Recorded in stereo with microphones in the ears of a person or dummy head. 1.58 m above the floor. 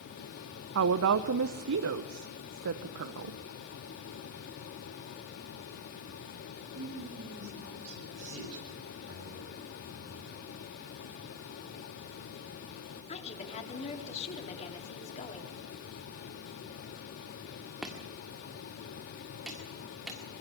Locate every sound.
0.8 s a woman speaking: 70° right (ahead or behind), 1.0 m
6.7 s a woman speaking: 85° right, 8.5 m
8.2 s a man speaking: 35° right (ahead or behind), 9 m
13.1 s a woman speaking: 40° left (ahead or behind), 4.5 m
17.8 s chopping: centre (ahead or behind), 1.7 m